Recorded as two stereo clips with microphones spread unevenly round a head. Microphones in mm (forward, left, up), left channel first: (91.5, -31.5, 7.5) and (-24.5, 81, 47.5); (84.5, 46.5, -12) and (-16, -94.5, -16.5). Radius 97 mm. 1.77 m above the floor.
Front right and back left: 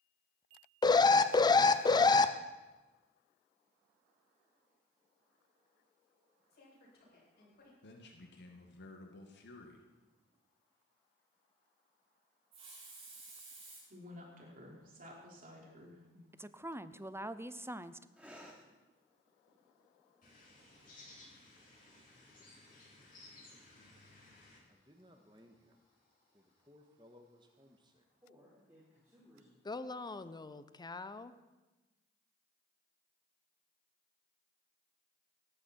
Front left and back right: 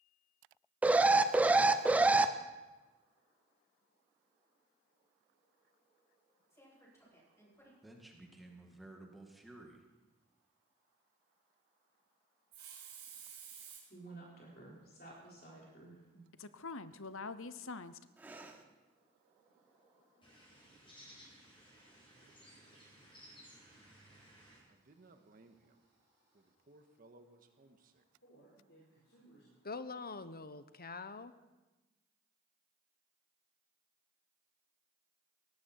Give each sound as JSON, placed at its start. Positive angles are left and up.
{"t": 0.8, "sound": "an alarm", "azimuth_deg": -50, "distance_m": 0.8}
{"t": 6.5, "sound": "a woman speaking", "azimuth_deg": -20, "distance_m": 9.5}
{"t": 7.8, "sound": "a man speaking", "azimuth_deg": -35, "distance_m": 2.0}
{"t": 12.5, "sound": "a hiss", "azimuth_deg": -165, "distance_m": 6.0}
{"t": 13.9, "sound": "a woman speaking", "azimuth_deg": 100, "distance_m": 5.0}
{"t": 16.3, "sound": "a woman speaking", "azimuth_deg": 60, "distance_m": 0.8}
{"t": 18.2, "sound": "breathing", "azimuth_deg": 165, "distance_m": 1.3}
{"t": 20.2, "sound": "a bird", "azimuth_deg": -5, "distance_m": 9.5}
{"t": 24.7, "sound": "a man speaking", "azimuth_deg": -165, "distance_m": 1.4}
{"t": 28.2, "sound": "a man speaking", "azimuth_deg": 60, "distance_m": 5.0}
{"t": 29.6, "sound": "a woman speaking", "azimuth_deg": 25, "distance_m": 0.9}